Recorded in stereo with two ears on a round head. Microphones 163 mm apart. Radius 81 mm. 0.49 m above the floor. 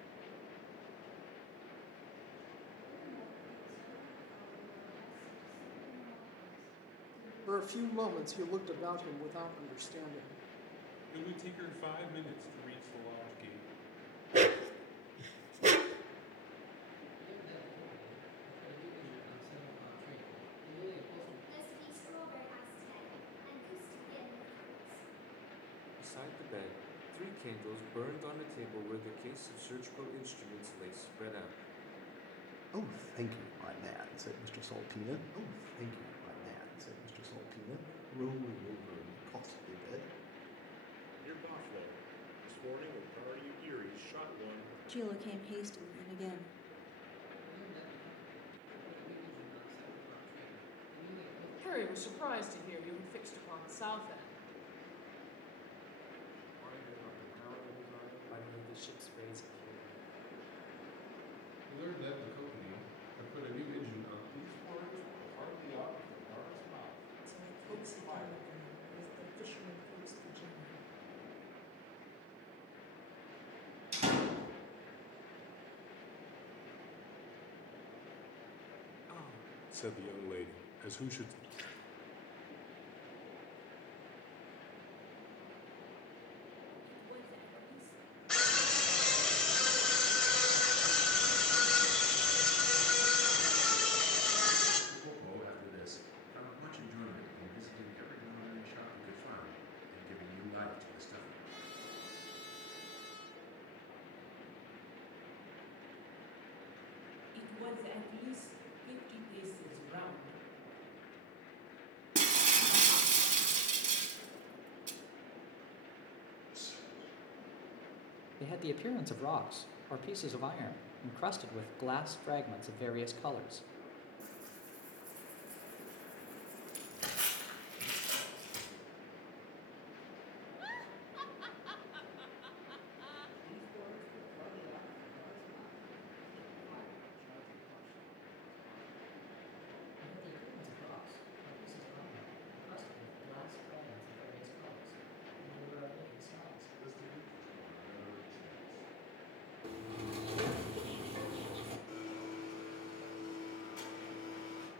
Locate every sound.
2.9 s a woman speaking: 30° left (ahead or behind), 3 m
7.5 s a woman speaking: 20° right (ahead or behind), 0.9 m
11.1 s a man speaking: 60° left (ahead or behind), 1.4 m
14.3 s a dog barking: 40° right (ahead or behind), 0.5 m
17.2 s a man speaking: 50° right (ahead or behind), 4 m
21.5 s a woman speaking: 25° right (ahead or behind), 6 m
26.0 s a man speaking: 15° right (ahead or behind), 1.0 m
32.7 s a man speaking: 15° right (ahead or behind), 0.7 m
35.3 s a man speaking: 15° right (ahead or behind), 1.3 m
41.2 s a man speaking: 45° right (ahead or behind), 1.0 m
44.9 s a woman speaking: centre (ahead or behind), 0.8 m
47.5 s a man speaking: 55° right (ahead or behind), 4 m
51.6 s a woman speaking: 15° left (ahead or behind), 1.7 m
56.6 s a man speaking: 10° left (ahead or behind), 3 m
58.3 s a man speaking: 25° left (ahead or behind), 1.3 m
61.7 s a man speaking: 65° right (ahead or behind), 2 m
64.3 s a man speaking: 15° left (ahead or behind), 4 m
67.3 s a woman speaking: 15° right (ahead or behind), 2 m
73.9 s a door slam: 40° right (ahead or behind), 2 m
79.1 s a man speaking: 10° left (ahead or behind), 0.7 m
81.4 s a splash: 10° right (ahead or behind), 6.5 m
86.8 s a woman speaking: 60° right (ahead or behind), 1.9 m
88.3 s a scream: 5° left (ahead or behind), 3 m
94.9 s a man speaking: 60° right (ahead or behind), 2.5 m
101.4 s a trumpet: 45° right (ahead or behind), 5 m
107.3 s a woman speaking: 40° right (ahead or behind), 3 m
112.2 s breaking glass: 40° right (ahead or behind), 0.8 m
116.5 s a man speaking: 20° right (ahead or behind), 3.5 m
118.4 s a man speaking: 30° left (ahead or behind), 0.8 m
124.2 s tearing paper: 45° right (ahead or behind), 3.5 m
130.6 s a giggle: 5° right (ahead or behind), 0.6 m
133.4 s a man speaking: 35° left (ahead or behind), 5.5 m
140.0 s a man speaking: 30° left (ahead or behind), 6 m
146.8 s a man speaking: 20° right (ahead or behind), 3 m
149.6 s a sliding door: 30° right (ahead or behind), 1.0 m
151.9 s a blender: 25° left (ahead or behind), 5 m